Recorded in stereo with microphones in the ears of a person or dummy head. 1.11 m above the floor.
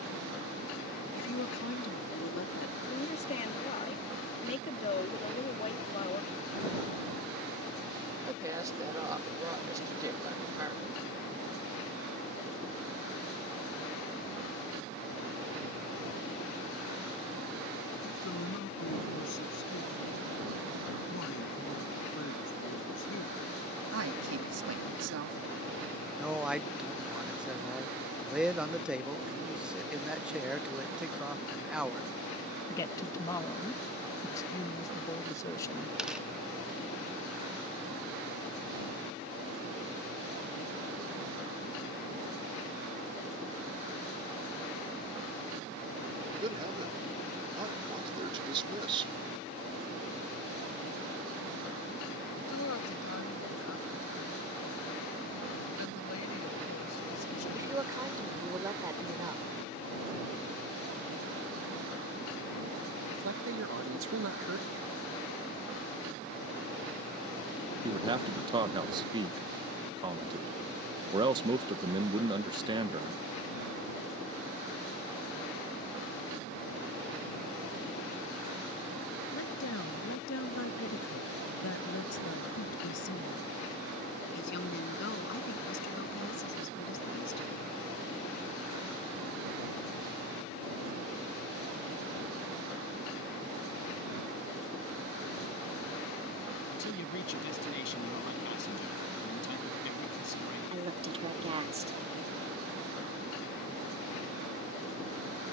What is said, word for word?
If you are trying to boil it, clean or stand dry. Make a dough with a little white flour and water. I passed that off and brought Mister Dick back to Harvard. Philadelphia versus Stapleton. Why, one of the greatest wars here. I keep explaining myself. No, I don't want it, says I. Lay it on the table, and you sit in that chair till it ticks off an hour. Get to tomorrow. Excuse the bold assertion. Good heaven! What was there to dismiss? Door of the dining room happened to be open, and the lady, of course, was in charge. If you are kind to me, you will let that be enough. Reflect that your audience will not hurt you. He would have to be taught how to speak, he commented, or else most of the men wouldn't understand her. Let down, let down thy petticoat, that lets thy feet be seen. As young men go, I think Mister Lopez is as good as the best of them. Until you reach your destination, you are my passenger, and entitled to every consideration. I looked at her aghast.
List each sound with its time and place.
1.1 s a woman speaking: 70° left (ahead or behind)
2.9 s a woman speaking: 40° left (ahead or behind)
8.2 s a woman speaking: 20° right (ahead or behind)
18.0 s a man speaking: 75° left (ahead or behind)
23.9 s a man speaking: 80° right
26.2 s a man speaking: centre (ahead or behind)
32.7 s a woman speaking: 15° left (ahead or behind)
36.0 s tearing paper: 5° left (ahead or behind)
46.4 s a man speaking: 30° right (ahead or behind)
52.4 s a woman speaking: 85° left
57.5 s a woman speaking: 10° right (ahead or behind)
63.1 s a man speaking: 65° right (ahead or behind)
67.8 s a man speaking: 30° right (ahead or behind)
79.3 s a woman speaking: 90° left
84.3 s a woman speaking: 60° left (ahead or behind)
96.7 s a man speaking: 65° left (ahead or behind)
100.7 s a woman speaking: 25° right (ahead or behind)